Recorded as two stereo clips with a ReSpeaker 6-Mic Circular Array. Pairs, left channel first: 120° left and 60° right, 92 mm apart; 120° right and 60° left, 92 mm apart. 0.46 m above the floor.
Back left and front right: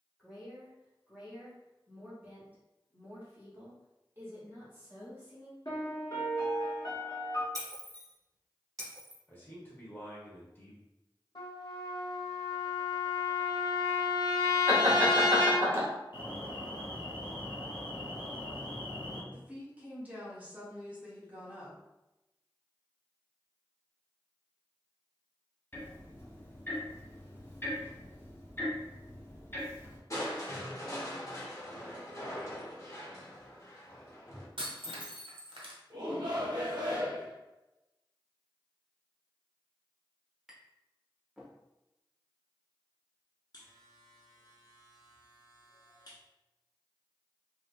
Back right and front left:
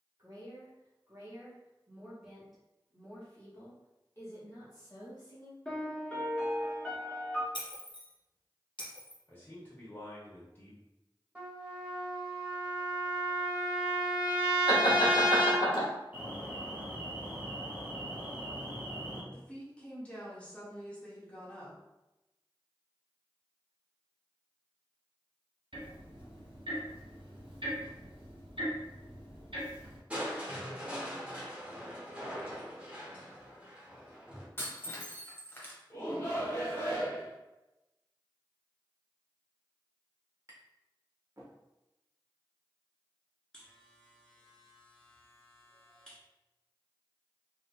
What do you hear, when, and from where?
0.2 s a woman speaking: 25° left, 1.9 m; by 5.5 s 120° right, 1.9 m
5.7 s a piano: 160° left, 1.3 m
7.5 s breaking glass: 110° right, 0.9 m
9.3 s a man speaking: 175° left, 1.3 m
11.3 s a trumpet: 135° left, 1.3 m
14.7 s laughter: 120° right, 1.3 m
16.1 s an alarm: 135° left, 1.4 m
19.3 s a woman speaking: 80° right, 1.1 m
25.7 s ticking: 55° left, 1.9 m
30.1 s crushing: 125° left, 1.1 m
34.6 s breaking glass: 55° right, 1.0 m
35.9 s a shout: 65° right, 1.0 m
40.5 s tapping: 25° left, 1.0 m
43.5 s a buzzer: 155° left, 1.2 m